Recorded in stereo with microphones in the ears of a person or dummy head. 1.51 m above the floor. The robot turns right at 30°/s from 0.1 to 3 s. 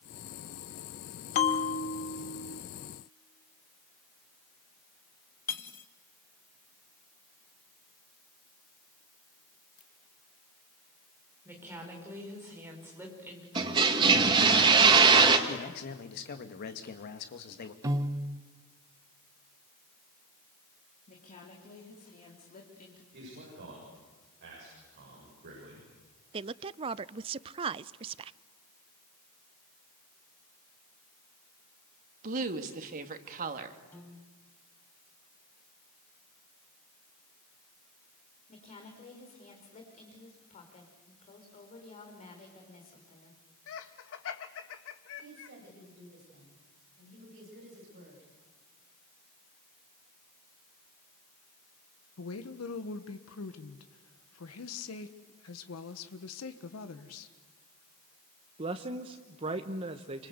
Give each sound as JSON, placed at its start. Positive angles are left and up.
{"t": 1.4, "sound": "a bell", "azimuth_deg": 40, "distance_m": 2.5}
{"t": 5.5, "sound": "cutlery clinking", "side_deg": 10, "distance_m": 0.7}
{"t": 9.8, "sound": "a ringtone", "side_deg": 65, "distance_m": 9.0}
{"t": 11.4, "sound": "a woman speaking", "side_deg": -10, "distance_m": 5.5}
{"t": 13.6, "sound": "a toilet flushing", "side_deg": -30, "distance_m": 2.5}
{"t": 15.5, "sound": "a man speaking", "side_deg": 55, "distance_m": 1.9}
{"t": 17.8, "sound": "a piano", "side_deg": -15, "distance_m": 0.8}
{"t": 21.1, "sound": "a woman speaking", "side_deg": 45, "distance_m": 3.5}
{"t": 23.1, "sound": "a man speaking", "side_deg": -45, "distance_m": 7.5}
{"t": 26.3, "sound": "a woman speaking", "side_deg": -30, "distance_m": 0.5}
{"t": 32.2, "sound": "a woman speaking", "side_deg": -50, "distance_m": 2.0}
{"t": 33.9, "sound": "a piano", "side_deg": 5, "distance_m": 3.0}
{"t": 38.5, "sound": "a woman speaking", "side_deg": 40, "distance_m": 5.0}
{"t": 43.7, "sound": "laughter", "side_deg": 70, "distance_m": 1.8}
{"t": 45.2, "sound": "a woman speaking", "side_deg": -45, "distance_m": 8.5}
{"t": 52.2, "sound": "a woman speaking", "side_deg": 80, "distance_m": 1.5}
{"t": 58.6, "sound": "a woman speaking", "side_deg": -35, "distance_m": 1.1}